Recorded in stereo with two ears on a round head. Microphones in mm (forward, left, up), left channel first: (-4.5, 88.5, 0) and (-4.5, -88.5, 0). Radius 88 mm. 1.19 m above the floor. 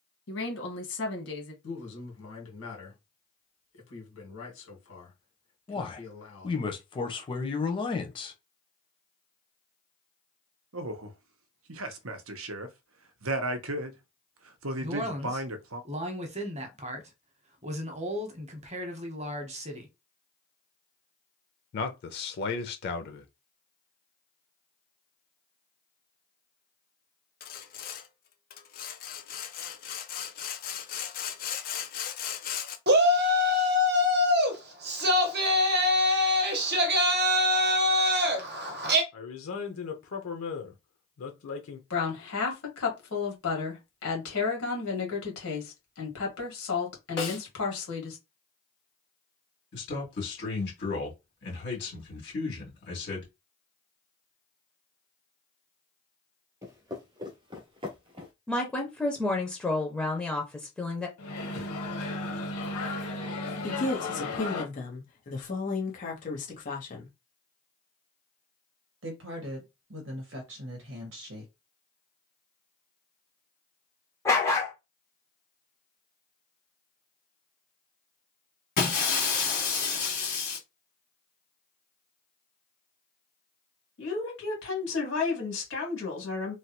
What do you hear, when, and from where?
0.3 s a woman speaking: 75° left (ahead or behind), 1.4 m
1.6 s a man speaking: 75° left (ahead or behind), 1.8 m
5.7 s a man speaking: 25° left (ahead or behind), 0.7 m
10.7 s a man speaking: 75° right (ahead or behind), 0.6 m
14.8 s a man speaking: 35° right (ahead or behind), 0.8 m
21.7 s a man speaking: 55° left (ahead or behind), 0.5 m
27.4 s sawing: 45° left (ahead or behind), 0.6 m
32.9 s a shout: 55° right (ahead or behind), 0.9 m
39.1 s a man speaking: 85° left, 0.7 m
41.9 s a woman speaking: 80° left, 1.7 m
47.2 s a snare drum: 65° left (ahead or behind), 1.7 m
49.7 s a man speaking: 60° left (ahead or behind), 2 m
56.6 s footsteps: 15° right (ahead or behind), 1.2 m; by 58.3 s 30° right (ahead or behind), 1.4 m
58.5 s a woman speaking: 5° left (ahead or behind), 0.6 m
61.2 s a microwave: 85° left, 1.3 m
63.6 s a woman speaking: 40° left (ahead or behind), 1.0 m
69.0 s a woman speaking: 65° right (ahead or behind), 0.9 m
74.2 s a dog barking: 15° left (ahead or behind), 1.1 m
78.8 s breaking glass: 50° left (ahead or behind), 1.9 m
84.0 s a woman speaking: 70° left (ahead or behind), 2 m